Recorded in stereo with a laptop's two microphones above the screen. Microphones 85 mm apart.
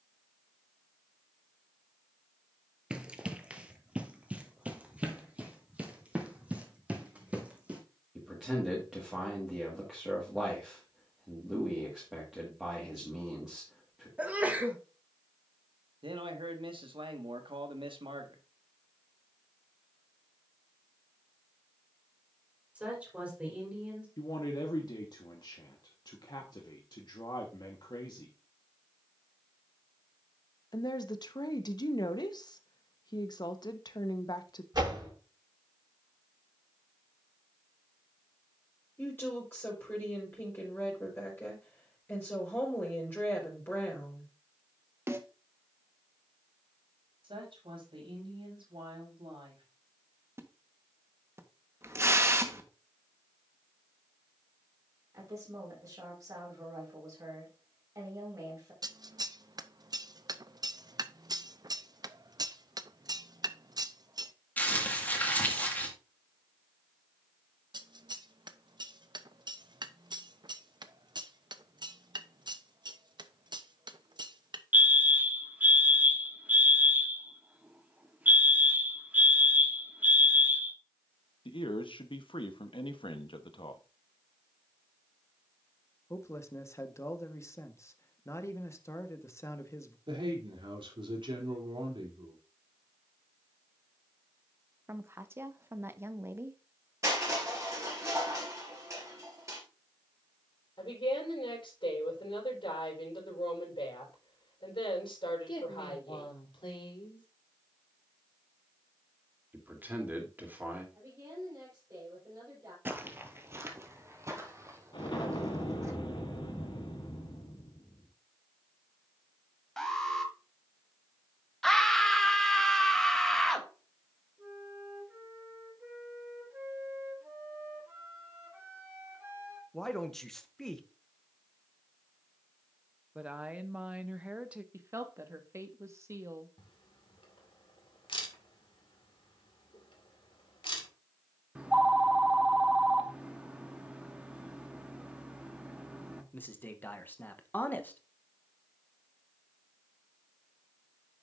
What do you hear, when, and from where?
2.9 s running footsteps: 10° right (ahead or behind), 1.1 m; by 7.8 s 15° right (ahead or behind), 3.5 m
8.2 s a man speaking: 10° right (ahead or behind), 1.8 m
14.2 s a sneeze: 20° right (ahead or behind), 1.3 m
16.0 s a man speaking: 85° right, 1.6 m
22.8 s a woman speaking: 15° right (ahead or behind), 3.5 m
24.2 s a man speaking: 55° left (ahead or behind), 1.2 m
30.7 s a woman speaking: 55° left (ahead or behind), 1.0 m
34.7 s a door slam: 55° right (ahead or behind), 5 m
39.0 s a woman speaking: 25° left (ahead or behind), 4 m
45.1 s a snare drum: 30° right (ahead or behind), 0.8 m
47.2 s a woman speaking: 80° right, 5.5 m
50.4 s a splash: 30° right (ahead or behind), 1.2 m
55.1 s a woman speaking: 45° right (ahead or behind), 5 m
58.8 s scissors: 50° right (ahead or behind), 0.6 m
64.6 s crumpling: 20° left (ahead or behind), 1.7 m
67.7 s scissors: 60° right (ahead or behind), 0.8 m
74.7 s a fire alarm: 20° right (ahead or behind), 1.1 m
81.5 s a man speaking: 85° left, 1.1 m
86.1 s a man speaking: 35° left (ahead or behind), 1.3 m
90.1 s a man speaking: 75° right (ahead or behind), 3 m
94.9 s a woman speaking: 30° right (ahead or behind), 0.7 m
97.0 s crushing: 35° right (ahead or behind), 3.5 m
100.8 s a woman speaking: 80° left, 4 m
105.5 s a woman speaking: 85° left, 3 m
109.5 s a man speaking: 20° right (ahead or behind), 3 m
111.0 s a woman speaking: 50° right (ahead or behind), 4.5 m
112.8 s footsteps: 25° right (ahead or behind), 1.4 m; by 115.9 s 35° right (ahead or behind), 3 m
114.9 s an explosion: 70° left (ahead or behind), 2 m
119.8 s an alarm: 5° left (ahead or behind), 1.5 m
121.6 s a scream: 5° left (ahead or behind), 1.6 m
124.4 s a flute: 30° right (ahead or behind), 2 m
129.7 s a man speaking: 5° left (ahead or behind), 0.8 m
133.2 s a woman speaking: 15° right (ahead or behind), 0.7 m
134.7 s a woman speaking: 35° right (ahead or behind), 1.4 m
136.6 s a camera shutter: 85° left, 2 m
141.6 s a phone ringing: 15° right (ahead or behind), 1.2 m
146.3 s a man speaking: 25° left (ahead or behind), 0.8 m